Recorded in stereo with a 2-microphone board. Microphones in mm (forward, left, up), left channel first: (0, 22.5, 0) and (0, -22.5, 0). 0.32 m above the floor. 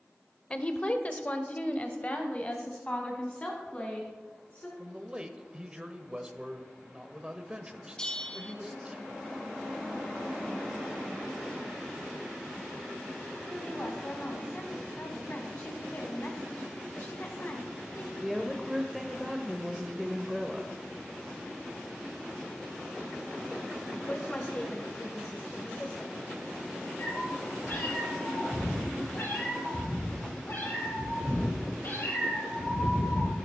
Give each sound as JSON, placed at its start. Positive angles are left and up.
{"t": 0.5, "sound": "a woman speaking", "side_deg": 20, "distance_m": 0.9}
{"t": 4.8, "sound": "a man speaking", "side_deg": -25, "distance_m": 1.1}
{"t": 8.0, "sound": "a bell", "side_deg": 20, "distance_m": 1.8}
{"t": 13.5, "sound": "a woman speaking", "side_deg": 40, "distance_m": 2.5}
{"t": 18.2, "sound": "a woman speaking", "side_deg": -5, "distance_m": 0.9}
{"t": 24.1, "sound": "a woman speaking", "side_deg": 30, "distance_m": 1.6}
{"t": 27.0, "sound": "a cat meowing", "side_deg": 50, "distance_m": 5.5}